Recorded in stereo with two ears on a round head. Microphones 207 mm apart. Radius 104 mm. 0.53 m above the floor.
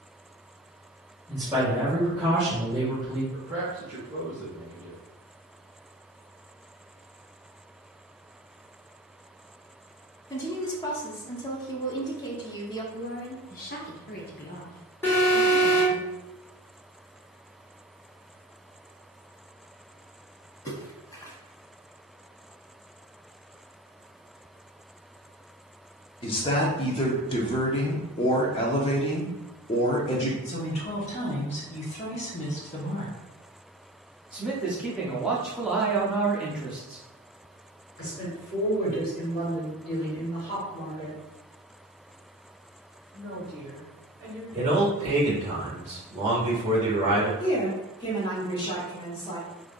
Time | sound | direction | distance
1.3 | a man speaking | 10° right (ahead or behind) | 1.8 m
3.3 | a man speaking | 10° right (ahead or behind) | 1.3 m
10.3 | a woman speaking | 15° left (ahead or behind) | 0.7 m
12.9 | a woman speaking | 40° left (ahead or behind) | 0.8 m
15.0 | an alarm | 10° left (ahead or behind) | 1.8 m
20.7 | a splash | 15° left (ahead or behind) | 0.7 m
26.2 | a woman speaking | 25° left (ahead or behind) | 0.8 m
30.4 | a woman speaking | 30° left (ahead or behind) | 1.0 m
34.3 | a man speaking | 5° right (ahead or behind) | 0.7 m
38.0 | a woman speaking | 25° left (ahead or behind) | 1.7 m
43.1 | a woman speaking | 20° right (ahead or behind) | 1.2 m
44.5 | a man speaking | 30° right (ahead or behind) | 2 m
47.4 | a woman speaking | 20° left (ahead or behind) | 1.1 m